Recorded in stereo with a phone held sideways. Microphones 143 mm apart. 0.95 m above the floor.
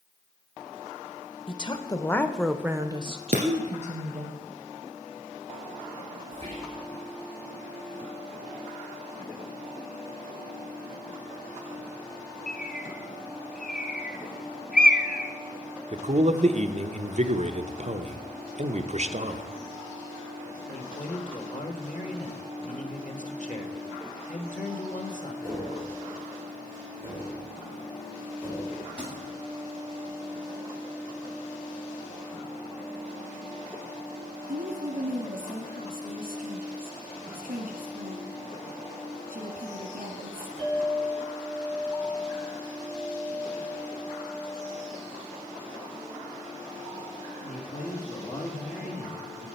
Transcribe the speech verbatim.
He tucked the lap robe round us, too, continued Ellen. The cool of the evening invigorated the pony, and we pushed on. We pointed to a large marionette leaning against a chair, and turned to one side.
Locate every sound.
1.5 s a woman speaking: 35° left (ahead or behind), 0.9 m; by 4.3 s 60° right (ahead or behind), 1.2 m
3.3 s breaking glass: 60° right (ahead or behind), 1.9 m
6.3 s whispering: 30° right (ahead or behind), 3 m
12.5 s a bird: 80° left, 0.7 m
15.9 s a man speaking: 55° right (ahead or behind), 0.6 m
20.7 s a man speaking: 60° left (ahead or behind), 1.1 m
25.4 s tapping: 15° left (ahead or behind), 4.5 m
29.0 s a thud: 5° right (ahead or behind), 2.5 m
34.5 s a woman speaking: 75° right (ahead or behind), 1.4 m
40.6 s a clink: 60° left (ahead or behind), 5.5 m
47.4 s a man speaking: 60° left (ahead or behind), 2 m